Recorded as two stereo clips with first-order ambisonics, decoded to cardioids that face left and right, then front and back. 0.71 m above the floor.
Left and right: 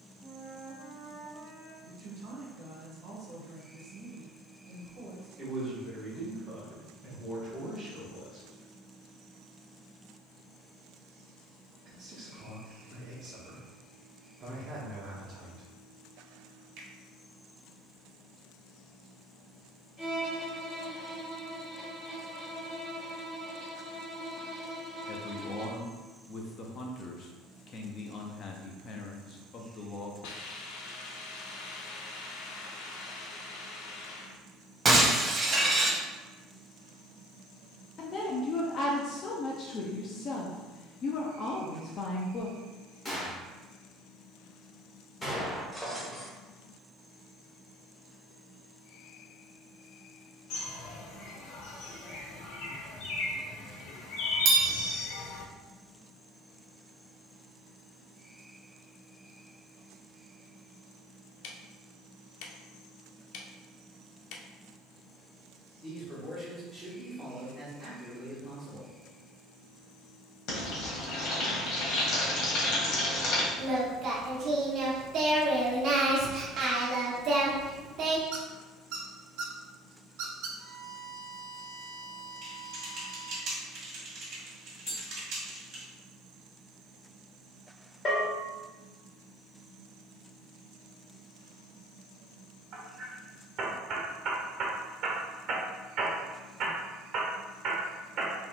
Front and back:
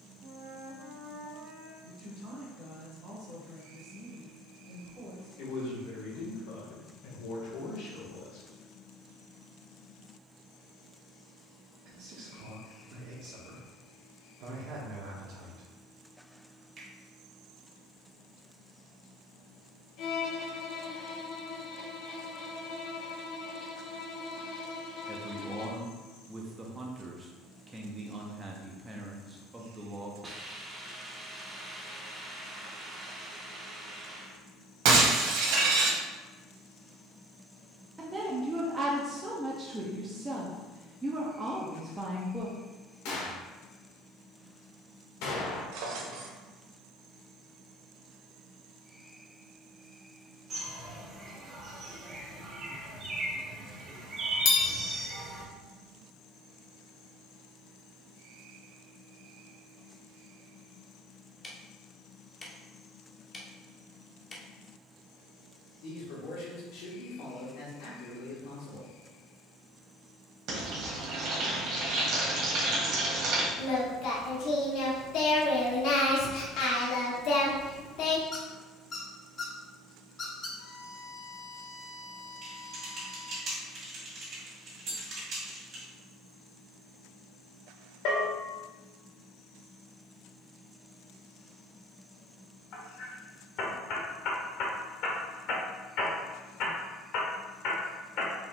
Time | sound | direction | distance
0.2 | a flute | 165° left | 2 m
1.8 | a woman speaking | 125° right | 1.8 m
5.4 | a man speaking | straight ahead | 1.8 m
11.8 | a man speaking | 155° right | 1.1 m
16.8 | a finger snap | 120° right | 1.6 m
20.0 | a violin | 25° left | 1.9 m
25.1 | a man speaking | 115° left | 0.6 m
30.2 | a hiss | 105° left | 0.8 m
34.9 | breaking glass | 170° right | 1.0 m
38.0 | a woman speaking | 115° left | 0.6 m
43.0 | a gunshot | 10° left | 1.4 m
45.7 | a drawer | 175° left | 1.1 m
50.5 | a bird | 115° left | 0.9 m
54.5 | a bell | 45° right | 0.7 m
61.4 | ticking | 75° left | 0.6 m
65.8 | a man speaking | straight ahead | 2.0 m
70.5 | frying | 135° left | 1.5 m
73.6 | singing | 35° right | 1.1 m
78.3 | a squeak | 70° right | 0.9 m
80.6 | a violin | 5° right | 1.4 m
82.4 | typing on a keyboard | 130° right | 2 m
84.9 | tapping | 145° left | 2 m
88.0 | a bell | 30° left | 1.6 m
92.7 | hammering | 35° right | 1.3 m